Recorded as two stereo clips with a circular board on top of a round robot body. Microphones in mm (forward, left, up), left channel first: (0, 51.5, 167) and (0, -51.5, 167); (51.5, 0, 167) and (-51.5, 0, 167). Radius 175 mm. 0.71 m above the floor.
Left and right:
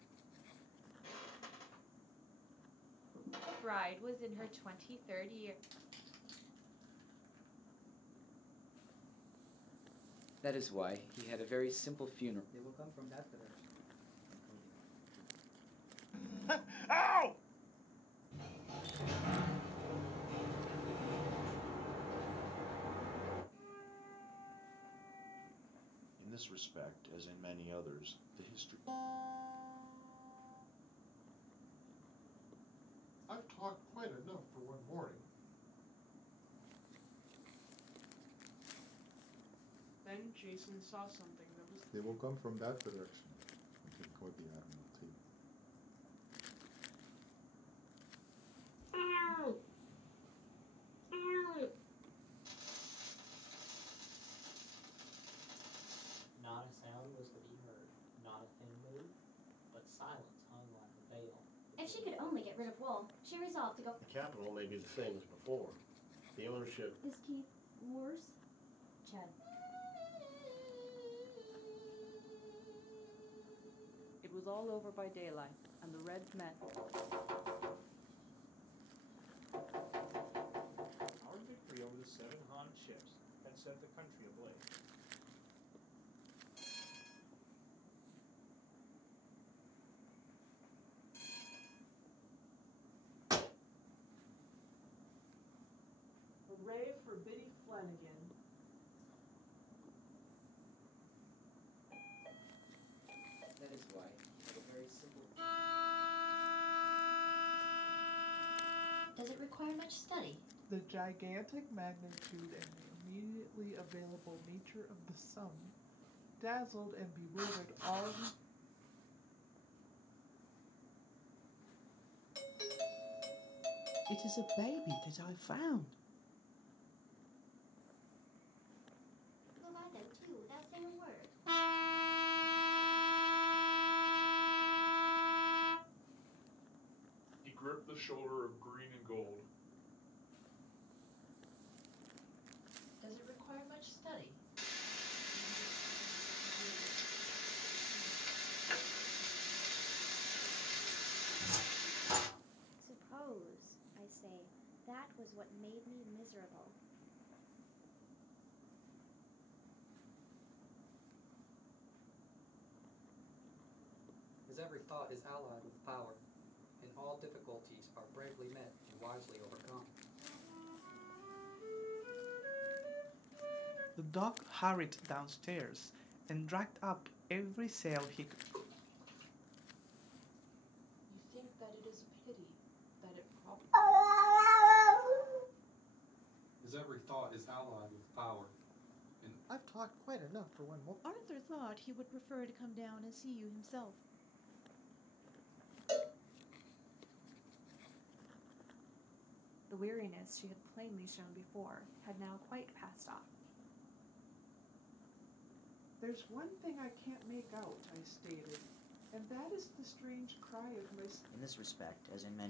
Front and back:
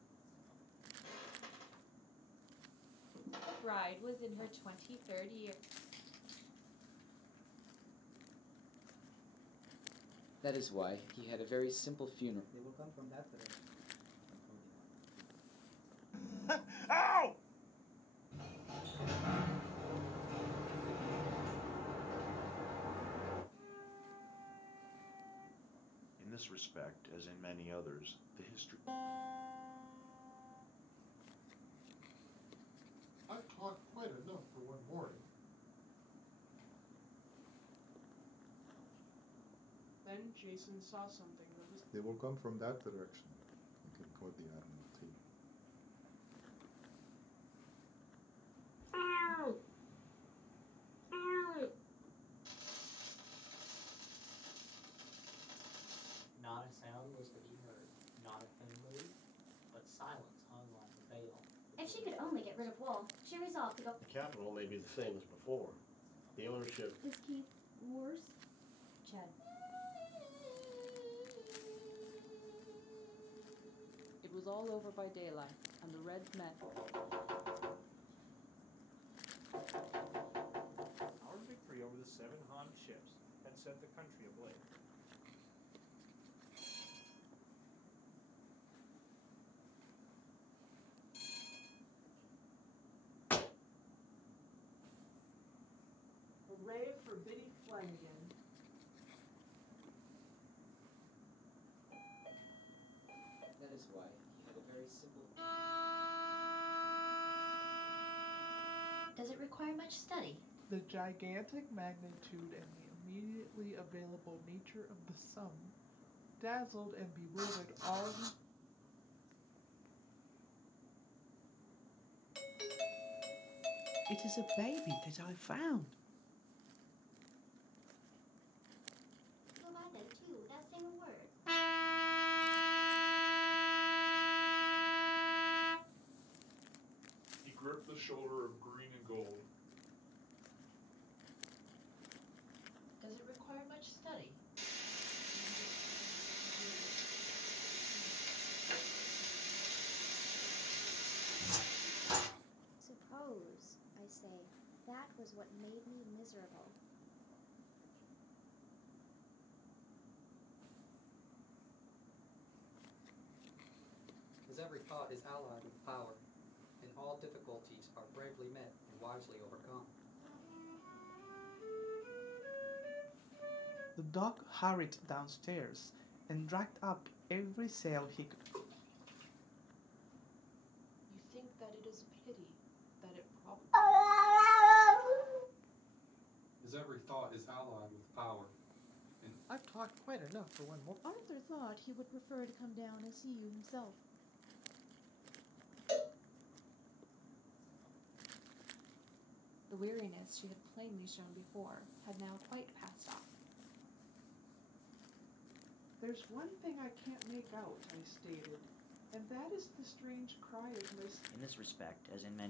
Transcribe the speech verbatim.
Bride was in her twenty-third year. That is why he had a very simple funeral. They will come from that direction. Ow! In this respect, as in many others, the history... I've talked quite enough for one morning. Then Jason saw something that was... They will come from that direction. Not a sound was to be heard, not a fin moved, but silence hung like a veil. If she could only get rid of Wolf, she resolved to go... The capital may be the same as before. The ownership... Is Keith worse? Chad. It was all over by daylight, and the Reds met. Our victory over the seven Han ships had set the country ablaze. Hooray for Biddy Flanagan. That is why he had a very simple... Does it require much study? The gigantic magnitude and the immediately available nature of the sum dazzled and bewildered all who... It is a baby that I found. Go by them too, without saying a word. He gripped the shoulder of green and gold. Does it require much study? Suppose, I say, that was what made me miserable. His every thought is allied with power, and all difficulties are bravely met and wisely overcome. The dog hurried downstairs and dragged up every sail he could. You think that it is a pity that it probably... His every thought is allied with power. And I've talked quite enough for one more. Arthur thought he would prefer to come down and see you himself. The weariness she had plainly shown before had now quite passed off. There's one thing I can't make out, I stated, and that is the strange cry of my... In this respect, as in many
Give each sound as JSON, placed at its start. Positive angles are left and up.
{"t": 1.0, "sound": "footsteps", "azimuth_deg": 45, "distance_m": 0.9}
{"t": 3.5, "sound": "a woman speaking", "azimuth_deg": -10, "distance_m": 0.8}
{"t": 5.6, "sound": "crushing", "azimuth_deg": -45, "distance_m": 0.6}
{"t": 10.4, "sound": "a man speaking", "azimuth_deg": 15, "distance_m": 0.6}
{"t": 12.5, "sound": "a man speaking", "azimuth_deg": 180, "distance_m": 0.9}
{"t": 16.1, "sound": "laughter", "azimuth_deg": 30, "distance_m": 0.6}
{"t": 18.3, "sound": "a sliding door", "azimuth_deg": -120, "distance_m": 0.6}
{"t": 23.5, "sound": "a flute", "azimuth_deg": 150, "distance_m": 1.3}
{"t": 26.2, "sound": "a man speaking", "azimuth_deg": -70, "distance_m": 0.7}
{"t": 28.9, "sound": "a guitar", "azimuth_deg": -105, "distance_m": 0.8}
{"t": 33.3, "sound": "a man speaking", "azimuth_deg": 170, "distance_m": 1.6}
{"t": 40.0, "sound": "a woman speaking", "azimuth_deg": -170, "distance_m": 1.2}
{"t": 41.9, "sound": "a man speaking", "azimuth_deg": -130, "distance_m": 0.8}
{"t": 48.8, "sound": "a cat meowing", "azimuth_deg": 75, "distance_m": 0.5}
{"t": 52.5, "sound": "frying", "azimuth_deg": -135, "distance_m": 2.0}
{"t": 56.4, "sound": "a man speaking", "azimuth_deg": -90, "distance_m": 1.8}
{"t": 61.8, "sound": "a woman speaking", "azimuth_deg": -115, "distance_m": 1.8}
{"t": 64.0, "sound": "a man speaking", "azimuth_deg": -50, "distance_m": 1.2}
{"t": 67.0, "sound": "a woman speaking", "azimuth_deg": -150, "distance_m": 1.8}
{"t": 69.4, "sound": "singing", "azimuth_deg": -90, "distance_m": 0.5}
{"t": 74.2, "sound": "a woman speaking", "azimuth_deg": 25, "distance_m": 0.7}
{"t": 76.6, "sound": "knocking", "azimuth_deg": -135, "distance_m": 2.0}
{"t": 81.2, "sound": "a man speaking", "azimuth_deg": -125, "distance_m": 1.0}
{"t": 86.6, "sound": "a bell", "azimuth_deg": 180, "distance_m": 0.6}
{"t": 91.1, "sound": "a bell", "azimuth_deg": 20, "distance_m": 0.7}
{"t": 93.3, "sound": "a pop", "azimuth_deg": -60, "distance_m": 1.0}
{"t": 96.5, "sound": "a woman speaking", "azimuth_deg": -135, "distance_m": 2.0}
{"t": 101.9, "sound": "a chime", "azimuth_deg": -170, "distance_m": 1.4}
{"t": 103.6, "sound": "a man speaking", "azimuth_deg": -150, "distance_m": 1.3}
{"t": 105.4, "sound": "a violin", "azimuth_deg": -125, "distance_m": 1.9}
{"t": 109.2, "sound": "a woman speaking", "azimuth_deg": -105, "distance_m": 1.9}
{"t": 110.7, "sound": "a woman speaking", "azimuth_deg": -130, "distance_m": 0.8}
{"t": 117.4, "sound": "writing", "azimuth_deg": -150, "distance_m": 0.7}
{"t": 122.3, "sound": "a doorbell", "azimuth_deg": -100, "distance_m": 1.2}
{"t": 124.1, "sound": "a man speaking", "azimuth_deg": 80, "distance_m": 0.6}
{"t": 129.6, "sound": "a woman speaking", "azimuth_deg": -140, "distance_m": 2.0}
{"t": 131.5, "sound": "a trumpet", "azimuth_deg": -80, "distance_m": 1.2}
{"t": 137.4, "sound": "a man speaking", "azimuth_deg": 165, "distance_m": 1.3}
{"t": 143.0, "sound": "a woman speaking", "azimuth_deg": -135, "distance_m": 1.9}
{"t": 144.6, "sound": "frying", "azimuth_deg": 175, "distance_m": 1.0}
{"t": 151.3, "sound": "a cupboard door", "azimuth_deg": -145, "distance_m": 1.5}
{"t": 152.8, "sound": "a woman speaking", "azimuth_deg": -30, "distance_m": 0.7}
{"t": 164.5, "sound": "a man speaking", "azimuth_deg": -45, "distance_m": 1.0}
{"t": 170.2, "sound": "a flute", "azimuth_deg": -130, "distance_m": 2.0}
{"t": 174.0, "sound": "a man speaking", "azimuth_deg": -5, "distance_m": 0.6}
{"t": 178.4, "sound": "a splash", "azimuth_deg": -130, "distance_m": 2.0}
{"t": 181.1, "sound": "a woman speaking", "azimuth_deg": -95, "distance_m": 1.3}
{"t": 183.7, "sound": "a scream", "azimuth_deg": -105, "distance_m": 0.7}
{"t": 186.6, "sound": "a man speaking", "azimuth_deg": -130, "distance_m": 1.6}
{"t": 189.5, "sound": "a man speaking", "azimuth_deg": -110, "distance_m": 0.6}
{"t": 191.0, "sound": "a woman speaking", "azimuth_deg": 5, "distance_m": 0.7}
{"t": 195.9, "sound": "a cowbell", "azimuth_deg": -145, "distance_m": 1.7}
{"t": 199.7, "sound": "a woman speaking", "azimuth_deg": -155, "distance_m": 0.7}
{"t": 206.0, "sound": "a woman speaking", "azimuth_deg": -140, "distance_m": 1.2}
{"t": 211.3, "sound": "a man speaking", "azimuth_deg": 65, "distance_m": 0.6}